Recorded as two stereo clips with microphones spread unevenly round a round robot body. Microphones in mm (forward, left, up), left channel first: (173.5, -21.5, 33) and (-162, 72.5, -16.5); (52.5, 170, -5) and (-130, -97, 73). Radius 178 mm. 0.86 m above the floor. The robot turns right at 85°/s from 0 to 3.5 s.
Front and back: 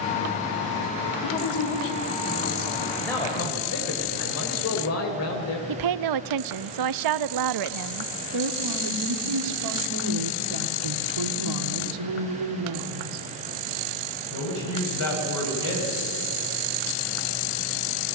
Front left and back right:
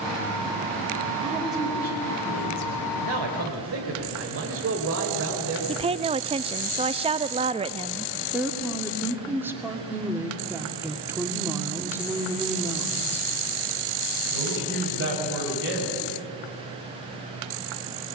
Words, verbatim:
He paid no attention, so I shouted louder at him. Those are Lincoln sparkling eggs after twenty miles and only miles. Don't use that word again.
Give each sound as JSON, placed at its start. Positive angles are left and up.
{"t": 1.2, "sound": "a woman speaking", "azimuth_deg": -55, "distance_m": 3.0}
{"t": 3.0, "sound": "a man speaking", "azimuth_deg": -115, "distance_m": 4.0}
{"t": 5.7, "sound": "a woman speaking", "azimuth_deg": 155, "distance_m": 0.7}
{"t": 8.3, "sound": "a woman speaking", "azimuth_deg": 150, "distance_m": 2.0}
{"t": 14.3, "sound": "a woman speaking", "azimuth_deg": -60, "distance_m": 6.5}